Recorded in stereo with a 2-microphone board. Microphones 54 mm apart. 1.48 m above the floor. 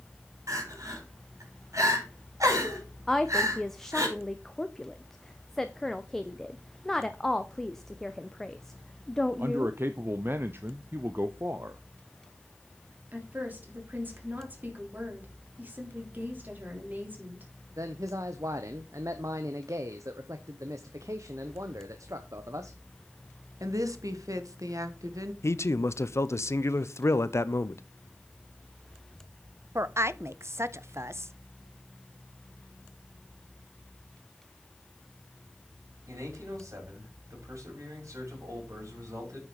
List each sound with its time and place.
0.5 s crying: 70° right (ahead or behind), 5.5 m
3.1 s a woman speaking: 5° left (ahead or behind), 0.6 m
9.4 s a man speaking: 45° right (ahead or behind), 0.5 m
13.1 s a woman speaking: 35° right (ahead or behind), 3 m
17.8 s a man speaking: 70° right (ahead or behind), 0.8 m
23.6 s a woman speaking: 80° right, 1.4 m
25.4 s a man speaking: 55° left (ahead or behind), 0.6 m
29.8 s a woman speaking: 50° right (ahead or behind), 0.6 m
36.1 s a man speaking: 65° right (ahead or behind), 5 m